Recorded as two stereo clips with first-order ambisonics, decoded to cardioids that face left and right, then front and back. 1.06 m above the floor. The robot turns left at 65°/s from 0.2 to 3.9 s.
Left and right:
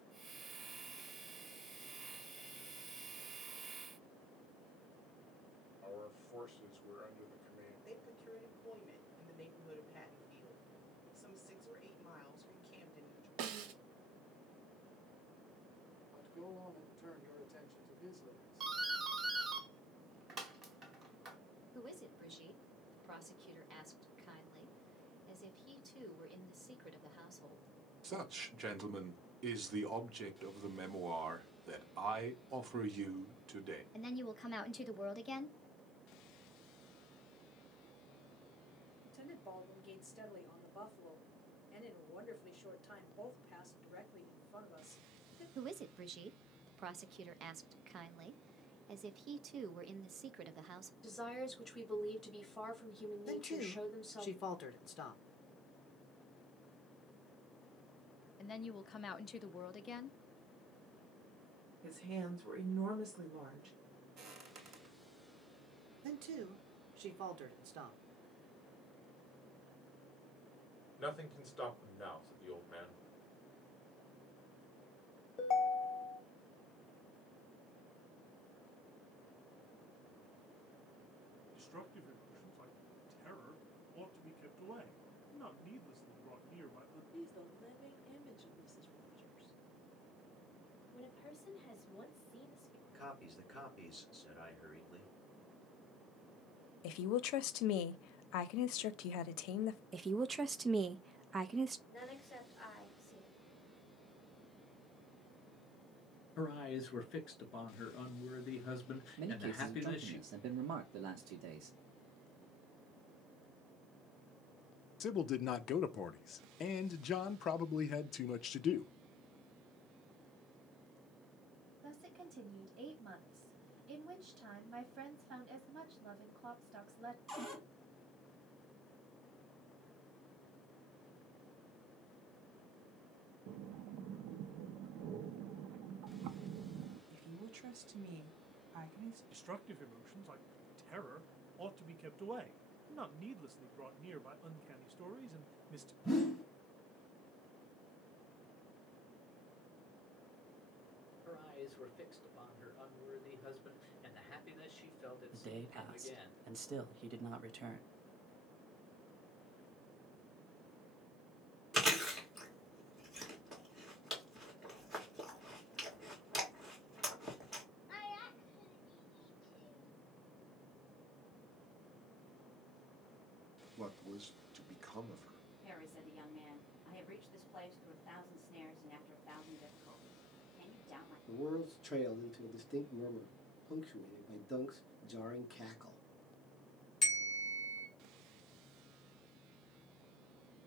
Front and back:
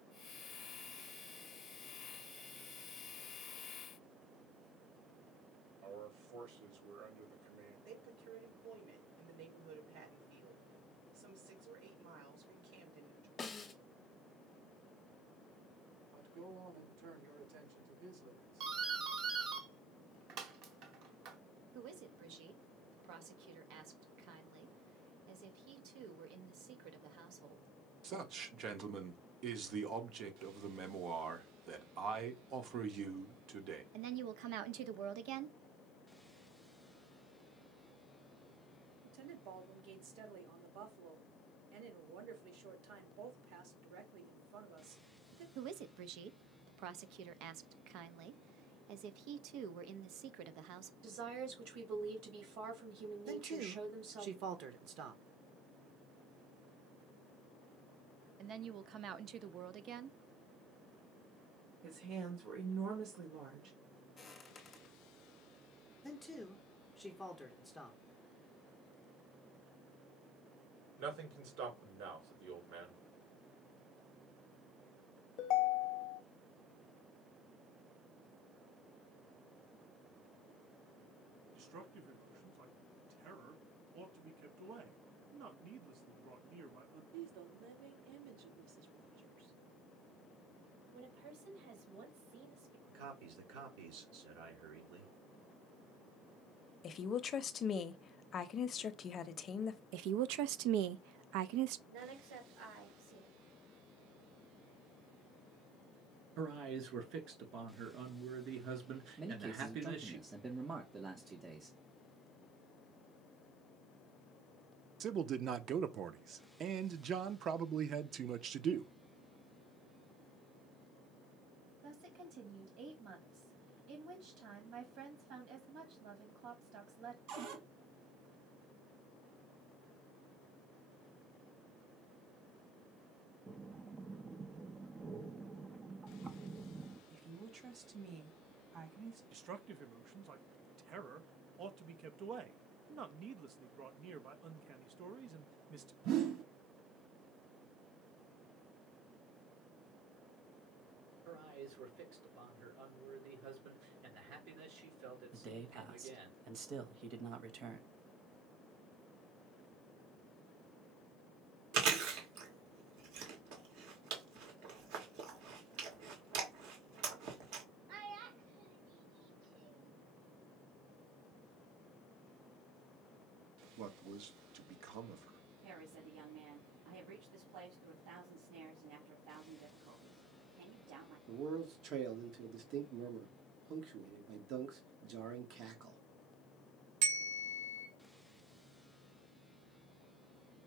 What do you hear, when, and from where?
5.8 s a man speaking: 165° left, 2 m
7.8 s a woman speaking: straight behind, 4 m
13.4 s a snare drum: 70° right, 0.9 m
16.1 s a man speaking: 165° left, 3 m
18.6 s a doorbell: 155° right, 1.1 m
21.7 s a woman speaking: 160° right, 1.3 m
28.0 s a man speaking: 145° right, 1.0 m
33.9 s a woman speaking: 170° left, 0.9 m
39.0 s a woman speaking: 170° left, 1.7 m
45.5 s a woman speaking: 145° right, 0.6 m
51.0 s a woman speaking: 170° left, 4 m
53.3 s a man speaking: 150° left, 0.9 m
58.4 s a woman speaking: 145° left, 0.5 m
61.8 s a woman speaking: 150° right, 1.2 m
64.2 s footsteps: 60° right, 1.3 m
66.0 s a man speaking: 85° right, 0.8 m
71.0 s a man speaking: 160° left, 4 m
75.4 s a ringtone: 35° left, 0.8 m
81.5 s a man speaking: 165° right, 2 m
87.1 s a woman speaking: 170° left, 1.7 m
90.9 s a woman speaking: 170° left, 3.5 m
92.9 s a man speaking: 175° right, 3 m
96.8 s a woman speaking: 60° left, 0.6 m
99.9 s a woman speaking: 165° right, 0.5 m
101.9 s a woman speaking: 175° left, 4 m
106.4 s a man speaking: 145° left, 1.7 m
109.2 s a man speaking: 110° right, 0.7 m
115.0 s a man speaking: 135° left, 0.5 m
121.8 s a woman speaking: 155° right, 1.5 m
127.3 s a cupboard door: 165° right, 2 m
133.5 s breathing: 110° right, 0.6 m
137.1 s a woman speaking: 120° right, 1.0 m
139.3 s a man speaking: 150° right, 0.5 m
146.0 s a whoosh: 175° left, 1.1 m
151.2 s a man speaking: 160° left, 4 m
155.3 s a man speaking: 140° right, 1.2 m
161.7 s chewing: 175° right, 1.6 m
167.9 s a child speaking: 150° left, 1.0 m
173.8 s a man speaking: 160° right, 0.9 m
175.6 s a woman speaking: 155° left, 2 m
181.3 s a man speaking: 175° left, 1.2 m
187.0 s a bell: 165° left, 3.5 m